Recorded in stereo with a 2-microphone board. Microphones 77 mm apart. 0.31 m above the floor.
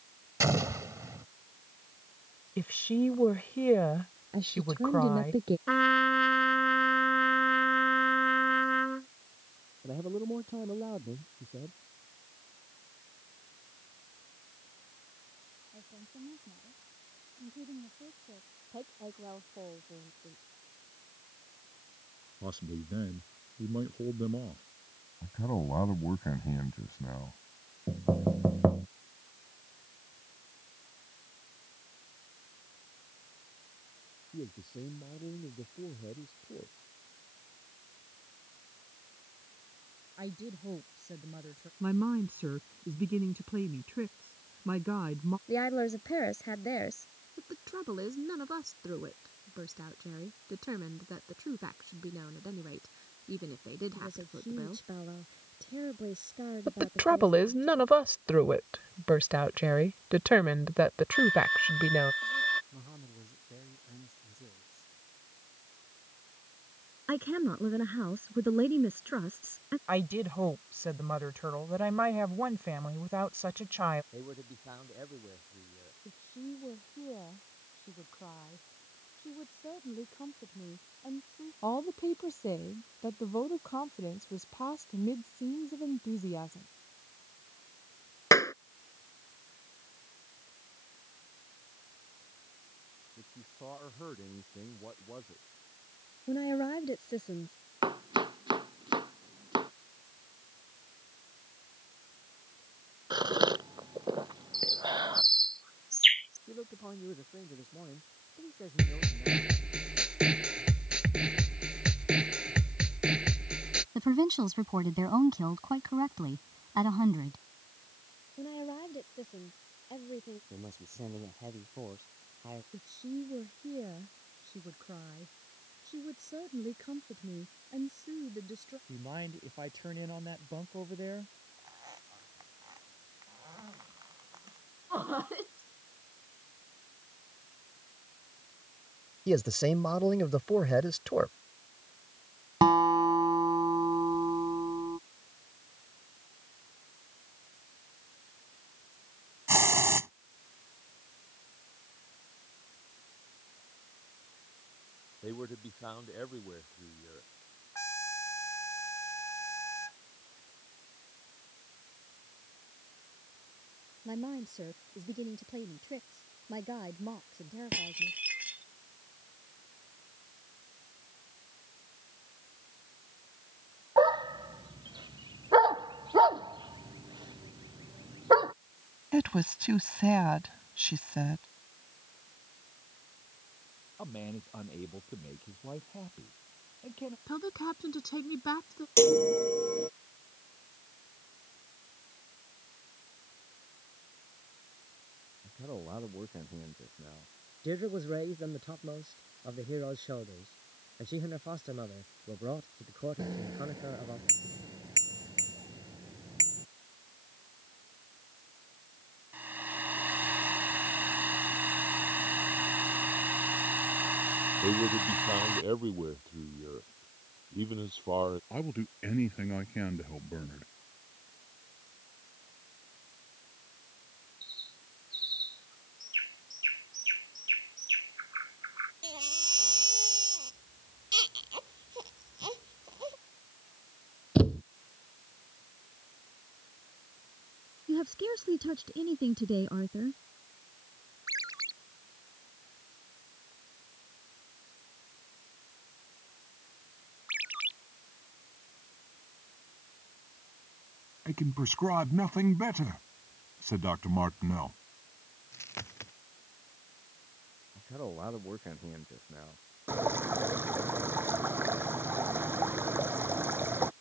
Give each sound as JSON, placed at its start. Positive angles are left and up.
{"t": 0.4, "sound": "an explosion", "side_deg": -45}
{"t": 2.6, "sound": "a woman speaking", "side_deg": 25}
{"t": 4.3, "sound": "a woman speaking", "side_deg": -80}
{"t": 5.7, "sound": "a trumpet", "side_deg": 5}
{"t": 9.8, "sound": "a man speaking", "side_deg": -30}
{"t": 15.7, "sound": "a woman speaking", "side_deg": -75}
{"t": 18.7, "sound": "a woman speaking", "side_deg": -65}
{"t": 22.4, "sound": "a man speaking", "side_deg": -70}
{"t": 25.2, "sound": "a man speaking", "side_deg": 55}
{"t": 27.9, "sound": "knocking", "side_deg": -20}
{"t": 34.3, "sound": "a man speaking", "side_deg": 80}
{"t": 40.2, "sound": "a woman speaking", "side_deg": -55}
{"t": 41.8, "sound": "a woman speaking", "side_deg": -25}
{"t": 45.5, "sound": "a woman speaking", "side_deg": 50}
{"t": 47.4, "sound": "a woman speaking", "side_deg": -55}
{"t": 54.0, "sound": "a woman speaking", "side_deg": -75}
{"t": 56.7, "sound": "a woman speaking", "side_deg": -20}
{"t": 61.1, "sound": "a flute", "side_deg": 10}
{"t": 62.7, "sound": "a man speaking", "side_deg": -50}
{"t": 67.1, "sound": "a woman speaking", "side_deg": -30}
{"t": 69.9, "sound": "a woman speaking", "side_deg": -30}
{"t": 74.1, "sound": "a man speaking", "side_deg": -50}
{"t": 76.0, "sound": "a woman speaking", "side_deg": 25}
{"t": 81.6, "sound": "a woman speaking", "side_deg": 45}
{"t": 88.3, "sound": "a clap", "side_deg": 45}
{"t": 93.2, "sound": "a man speaking", "side_deg": 10}
{"t": 96.3, "sound": "a woman speaking", "side_deg": 65}
{"t": 97.8, "sound": "chopping", "side_deg": -90}
{"t": 103.1, "sound": "a gasp", "side_deg": -70}
{"t": 104.5, "sound": "a bird", "side_deg": 5}
{"t": 106.5, "sound": "a man speaking", "side_deg": 10}
{"t": 108.8, "sound": "a snare drum", "side_deg": -10}
{"t": 114.0, "sound": "a woman speaking", "side_deg": -65}
{"t": 118.4, "sound": "a woman speaking", "side_deg": 75}
{"t": 120.5, "sound": "a man speaking", "side_deg": -40}
{"t": 122.7, "sound": "a woman speaking", "side_deg": -55}
{"t": 128.9, "sound": "a man speaking", "side_deg": -65}
{"t": 131.6, "sound": "a squeak", "side_deg": -55}
{"t": 134.9, "sound": "laughter", "side_deg": -25}
{"t": 139.3, "sound": "a man speaking", "side_deg": 5}
{"t": 142.6, "sound": "a guitar", "side_deg": -70}
{"t": 149.5, "sound": "a hiss", "side_deg": -35}
{"t": 155.2, "sound": "a man speaking", "side_deg": 10}
{"t": 157.8, "sound": "a trumpet", "side_deg": 35}
{"t": 164.1, "sound": "a woman speaking", "side_deg": -55}
{"t": 167.7, "sound": "dishes clattering", "side_deg": -20}
{"t": 174.0, "sound": "a dog barking", "side_deg": -75}
{"t": 179.1, "sound": "a woman speaking", "side_deg": -15}
{"t": 184.0, "sound": "a man speaking", "side_deg": 20}
{"t": 187.3, "sound": "a woman speaking", "side_deg": 60}
{"t": 189.0, "sound": "a chime", "side_deg": 35}
{"t": 195.4, "sound": "a man speaking", "side_deg": -45}
{"t": 197.6, "sound": "a man speaking", "side_deg": -75}
{"t": 203.2, "sound": "a bicycle bell", "side_deg": -60}
{"t": 209.3, "sound": "a hair dryer", "side_deg": -25}
{"t": 214.6, "sound": "a man speaking", "side_deg": -70}
{"t": 218.5, "sound": "a man speaking", "side_deg": 20}
{"t": 224.4, "sound": "a bird", "side_deg": -65}
{"t": 229.0, "sound": "a baby crying", "side_deg": -70}
{"t": 234.3, "sound": "a thud", "side_deg": 15}
{"t": 237.9, "sound": "a woman speaking", "side_deg": -75}
{"t": 241.3, "sound": "a ringtone", "side_deg": -55}
{"t": 247.3, "sound": "a ringtone", "side_deg": -20}
{"t": 251.2, "sound": "a man speaking", "side_deg": -35}
{"t": 255.5, "sound": "a dropped coin", "side_deg": 35}
{"t": 257.8, "sound": "a man speaking", "side_deg": -35}
{"t": 259.9, "sound": "dripping", "side_deg": -30}